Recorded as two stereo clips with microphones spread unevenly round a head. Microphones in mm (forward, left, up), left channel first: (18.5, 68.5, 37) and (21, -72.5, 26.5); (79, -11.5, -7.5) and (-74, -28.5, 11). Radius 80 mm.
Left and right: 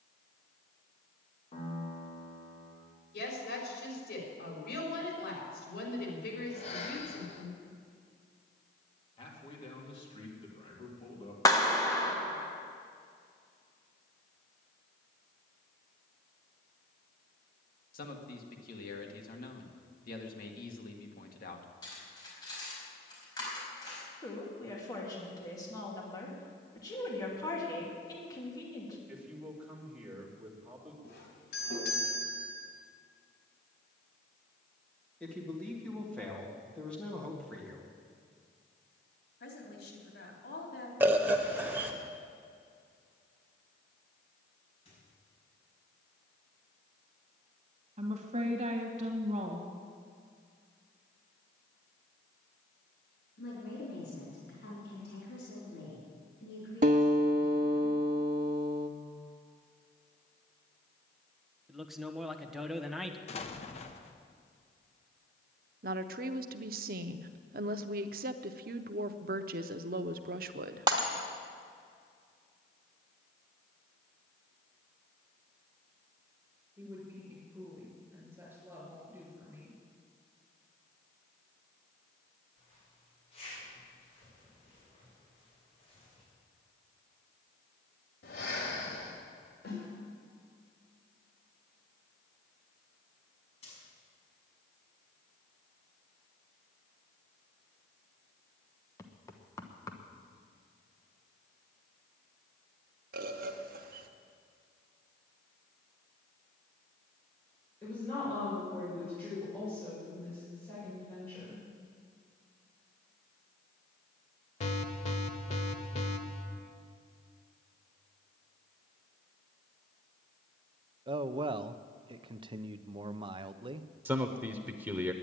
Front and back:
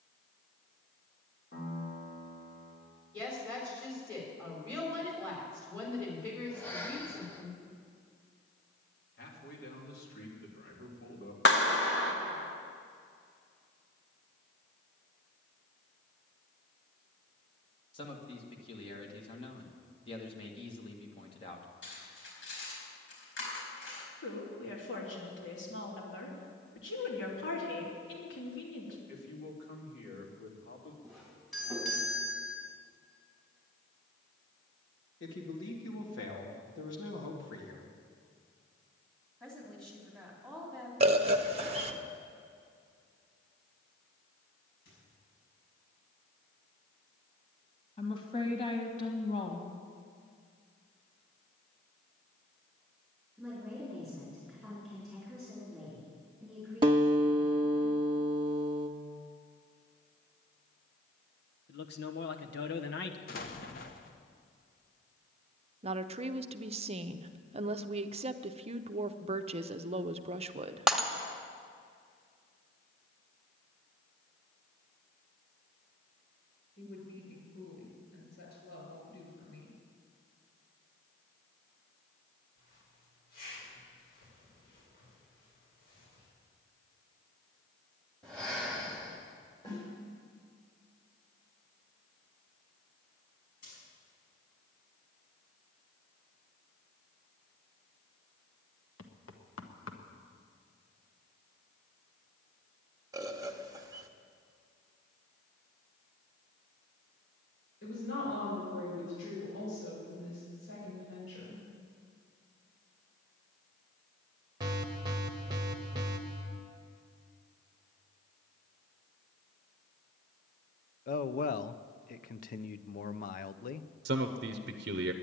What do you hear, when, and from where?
1.5 s a piano: 50° left, 3.5 m
3.1 s a woman speaking: 85° left, 4.5 m
6.5 s breathing: 85° left, 0.8 m
9.2 s a man speaking: 35° left, 3 m
11.4 s a clap: 25° left, 1.3 m
17.9 s a man speaking: 65° left, 1.6 m
21.8 s cutlery clinking: 30° left, 5 m
24.2 s a woman speaking: 25° left, 2.5 m
29.1 s a man speaking: 5° right, 3 m
31.0 s a doorbell: 95° left, 3.5 m
35.2 s a man speaking: 10° left, 2 m
39.4 s a woman speaking: 95° left, 3.5 m
41.0 s a bird: 165° right, 0.8 m
44.9 s a squeak: 45° left, 7 m
48.0 s a woman speaking: 40° right, 1.9 m
53.4 s a woman speaking: 100° left, 4 m
56.8 s a guitar: 125° right, 1.2 m
61.7 s a man speaking: straight ahead, 1.2 m
63.3 s an explosion: 45° left, 1.1 m
65.8 s a woman speaking: 120° right, 0.6 m
70.9 s breaking glass: 110° right, 1.2 m
76.8 s a woman speaking: 10° right, 6 m
82.6 s a zipper: 45° left, 6 m
88.2 s breathing: 95° left, 3 m
89.6 s a snare drum: 80° left, 6.5 m
93.6 s a dropped coin: 45° left, 5.5 m
99.0 s knocking: 20° left, 1.1 m
103.1 s a bird: 105° right, 1.0 m
107.8 s a woman speaking: 20° left, 6.5 m
114.6 s an alarm: 120° left, 1.2 m
121.1 s a man speaking: 30° right, 0.5 m
124.0 s a man speaking: 160° right, 0.6 m